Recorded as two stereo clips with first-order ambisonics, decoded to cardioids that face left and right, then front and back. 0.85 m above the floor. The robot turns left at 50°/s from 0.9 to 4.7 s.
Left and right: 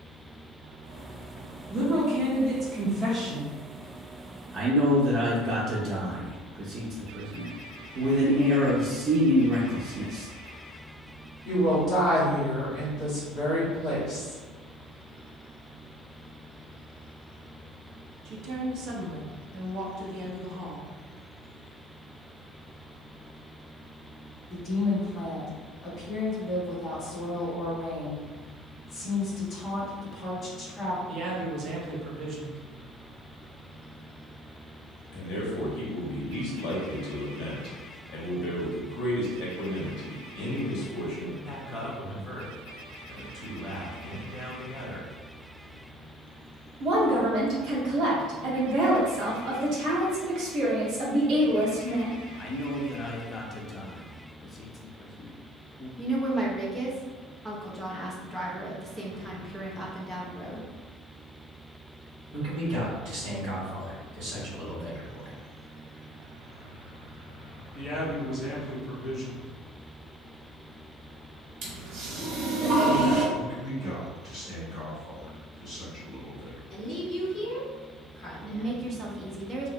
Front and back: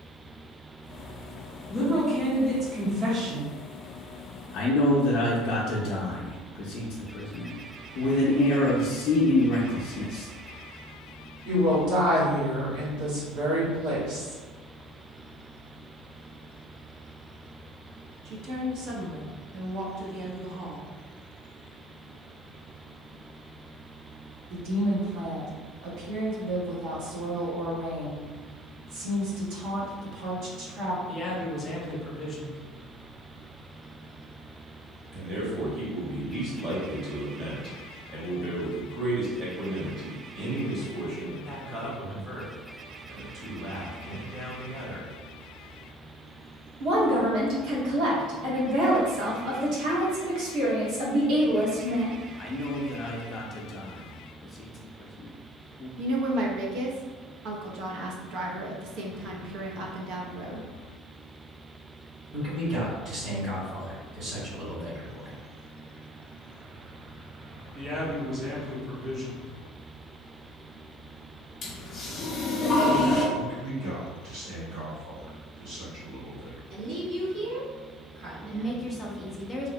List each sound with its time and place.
1.7 s a woman speaking: 85° right, 0.8 m; by 3.4 s 175° right, 0.8 m
4.5 s a man speaking: 25° right, 0.5 m; by 10.3 s 35° right, 0.5 m
11.4 s a woman speaking: 155° left, 1.7 m
18.2 s a woman speaking: 135° right, 0.7 m
24.5 s a woman speaking: 150° left, 1.0 m
31.1 s a man speaking: 75° right, 0.7 m
35.1 s a man speaking: 120° left, 1.4 m
41.4 s a man speaking: 115° left, 0.9 m
46.8 s a woman speaking: 140° right, 1.4 m
52.4 s a man speaking: 45° left, 0.5 m
56.0 s a woman speaking: straight behind, 0.6 m
62.3 s a man speaking: 125° right, 2.0 m
67.7 s a man speaking: 125° left, 0.7 m
71.6 s a toilet flushing: 65° right, 0.8 m
73.3 s a man speaking: 175° right, 1.9 m
76.7 s a woman speaking: 155° left, 2.0 m
78.4 s a woman speaking: 80° right, 0.5 m